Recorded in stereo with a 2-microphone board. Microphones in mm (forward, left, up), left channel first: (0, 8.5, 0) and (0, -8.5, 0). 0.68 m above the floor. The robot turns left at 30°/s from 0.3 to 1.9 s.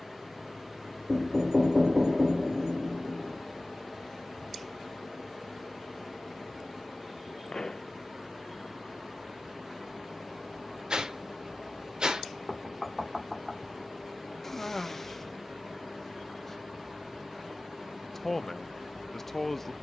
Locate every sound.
1.1 s knocking: 20° right (ahead or behind), 1.2 m; by 3.4 s 40° right (ahead or behind), 1.2 m
7.5 s a pop: 40° left (ahead or behind), 0.6 m
10.9 s a whoosh: 50° right (ahead or behind), 0.9 m
12.5 s knocking: centre (ahead or behind), 1.3 m
14.4 s a cough: 20° left (ahead or behind), 0.8 m
18.1 s a man speaking: 20° left (ahead or behind), 0.6 m